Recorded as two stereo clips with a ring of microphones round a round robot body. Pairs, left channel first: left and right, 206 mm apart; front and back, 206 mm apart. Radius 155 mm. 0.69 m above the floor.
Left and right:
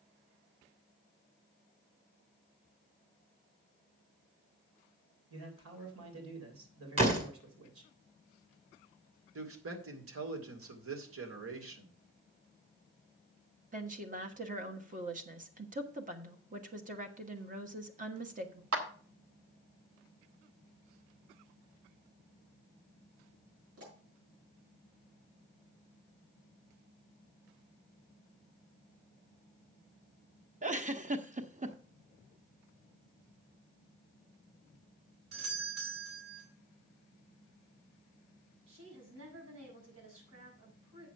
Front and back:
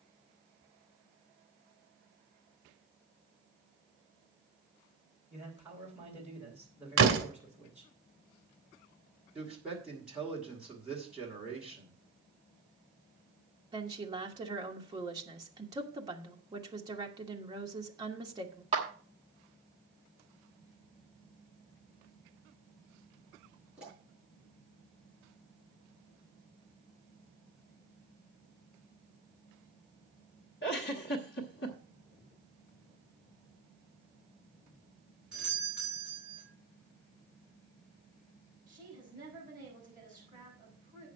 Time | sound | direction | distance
5.3 | a man speaking | 95° right | 3 m
7.0 | a door slam | 155° right | 1.8 m
9.3 | a man speaking | 95° right | 2 m
13.7 | a woman speaking | 115° right | 1.3 m
18.7 | a clap | 110° right | 1.8 m
23.8 | a pop | 95° right | 6.5 m
30.6 | a giggle | 35° right | 1.2 m
35.3 | a doorbell | 95° right | 3.5 m
38.7 | a woman speaking | 105° right | 6.5 m